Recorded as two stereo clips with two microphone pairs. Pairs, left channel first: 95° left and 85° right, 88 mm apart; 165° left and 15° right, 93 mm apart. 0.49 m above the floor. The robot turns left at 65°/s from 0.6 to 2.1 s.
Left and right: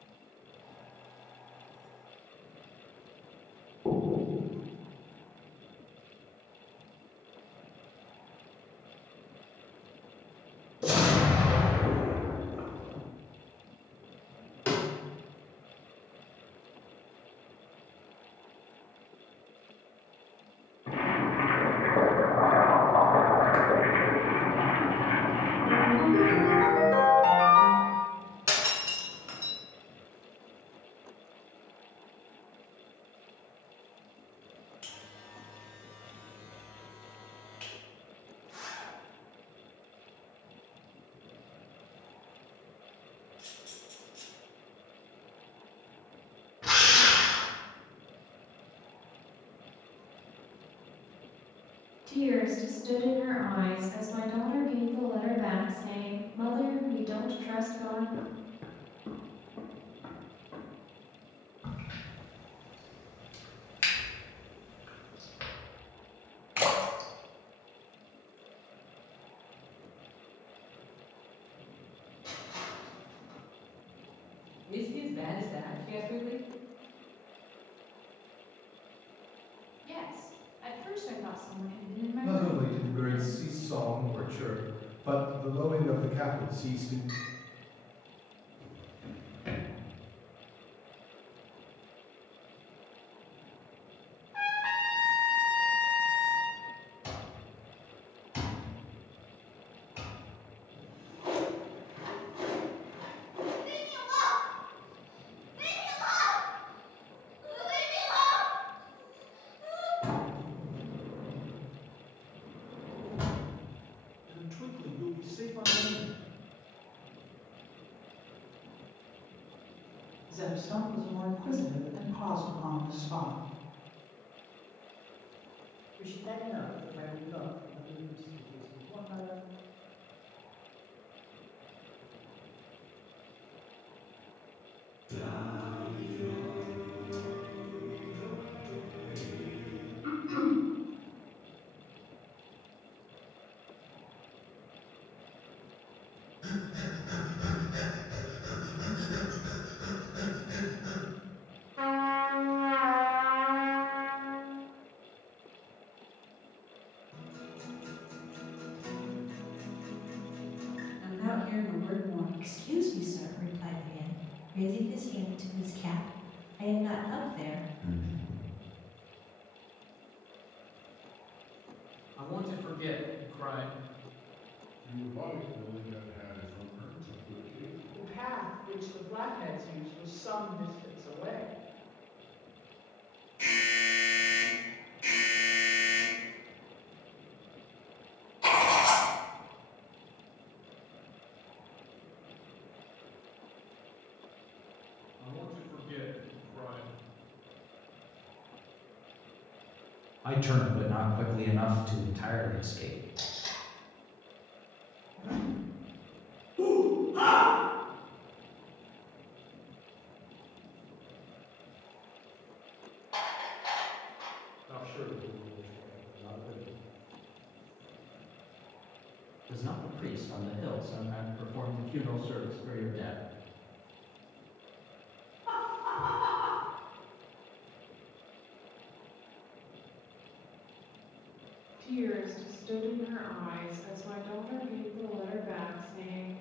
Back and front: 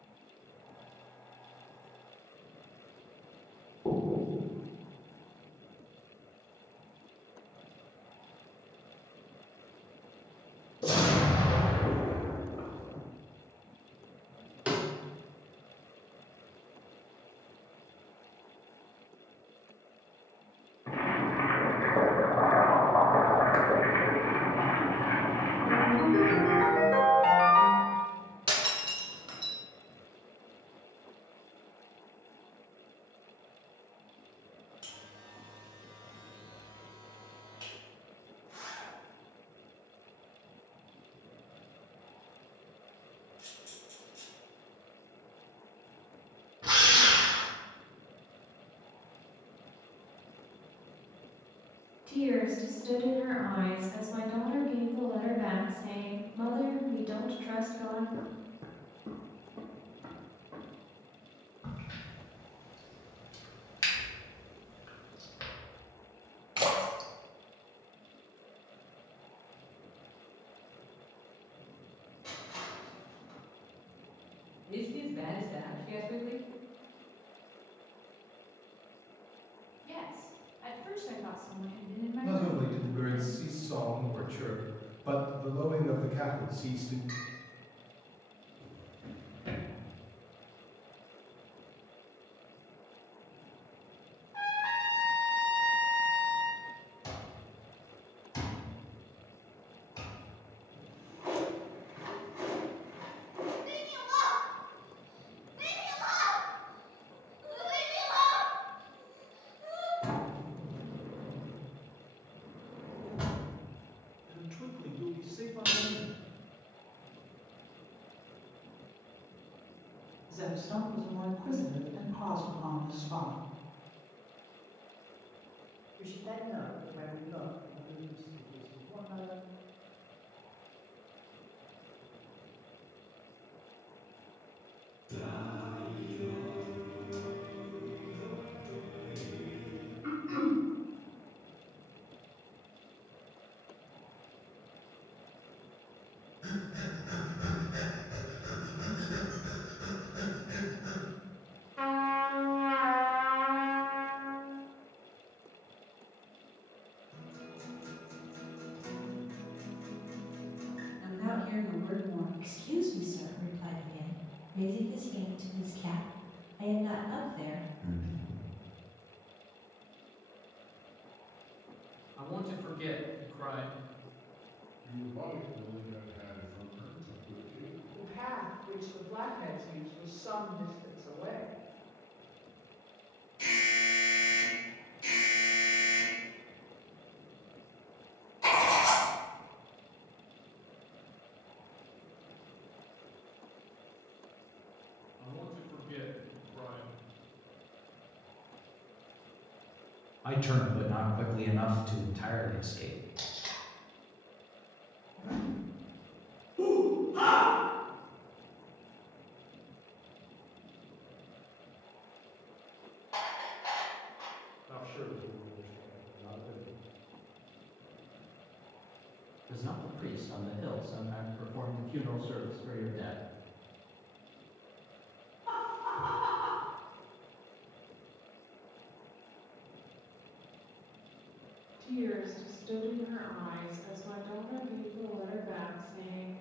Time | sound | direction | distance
3.9 | knocking | 160° right | 1.2 m
10.8 | an explosion | 160° right | 0.9 m
14.7 | a snare drum | 50° left | 0.6 m
20.9 | boiling | 110° left | 0.7 m
25.7 | a ringtone | 100° left | 1.0 m
28.5 | breaking glass | 30° right | 0.7 m
34.8 | a buzzer | 20° left | 1.9 m
38.5 | a zipper | 170° right | 0.8 m
43.4 | a camera shutter | 115° left | 1.0 m
46.6 | a drill | straight ahead | 0.8 m
52.1 | a woman speaking | 85° right | 1.4 m
58.1 | footsteps | 45° right | 0.5 m
61.6 | a crack | 145° left | 0.9 m
66.6 | a splash | 25° right | 0.5 m
72.2 | crushing | 85° left | 1.5 m
74.7 | a man speaking | 70° right | 1.4 m
79.8 | a woman speaking | straight behind | 1.1 m
82.2 | a man speaking | 105° right | 1.6 m
87.1 | a bell | 95° left | 1.1 m
88.6 | a drawer | 5° right | 1.0 m
94.3 | a trumpet | 165° right | 1.7 m
97.0 | an alarm clock | 150° right | 1.3 m
100.8 | a drawer | 75° right | 0.9 m
103.7 | a shout | 35° left | 1.1 m
110.0 | a sliding door | 80° right | 0.8 m
114.3 | a man speaking | 90° right | 1.0 m
115.7 | dishes clattering | 55° left | 0.6 m
120.3 | a woman speaking | 45° right | 1.4 m
126.0 | a man speaking | 35° left | 1.2 m
135.1 | singing | 135° left | 1.4 m
140.0 | throat clearing | 70° right | 1.0 m
146.4 | breathing | 115° left | 1.8 m
151.8 | a trumpet | 115° right | 0.8 m
157.1 | a guitar | 50° right | 0.9 m
161.0 | a woman speaking | 30° left | 1.7 m
162.4 | a woman speaking | 15° left | 1.9 m
167.8 | breathing | 35° left | 0.7 m
172.2 | a man speaking | 85° left | 1.1 m
174.8 | a man speaking | 15° left | 2.0 m
177.9 | a woman speaking | 15° left | 1.8 m
183.4 | an alarm | 160° left | 1.0 m
188.4 | writing | 120° left | 0.8 m
195.2 | a man speaking | 150° right | 1.5 m
200.2 | a man speaking | 135° right | 0.8 m
203.2 | tape being pulled | 60° left | 1.0 m
205.2 | a whoosh | 140° right | 0.7 m
206.6 | a shout | 125° left | 0.7 m
213.1 | dishes clattering | 120° left | 1.4 m
214.7 | a man speaking | 145° right | 0.8 m
219.5 | a man speaking | 15° left | 0.8 m
225.5 | laughter | 40° right | 1.2 m
231.8 | a woman speaking | 20° right | 0.9 m